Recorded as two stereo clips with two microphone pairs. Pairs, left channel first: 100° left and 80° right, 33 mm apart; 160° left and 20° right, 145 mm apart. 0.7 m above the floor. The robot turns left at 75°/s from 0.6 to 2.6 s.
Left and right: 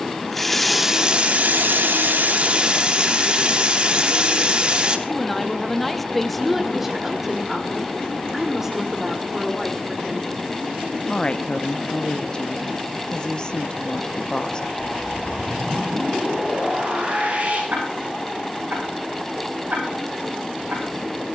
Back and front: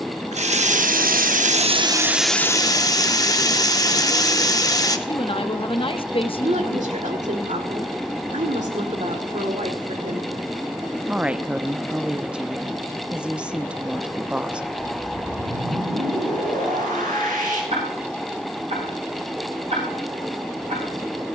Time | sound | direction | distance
0.3 | a running tap | 15° left | 0.9 m
5.1 | a woman speaking | straight behind | 0.9 m
6.4 | a woman speaking | 5° right | 1.9 m
11.1 | a woman speaking | 55° left | 0.6 m
14.7 | a whoosh | 35° right | 7.5 m
17.7 | ticking | 65° right | 8.5 m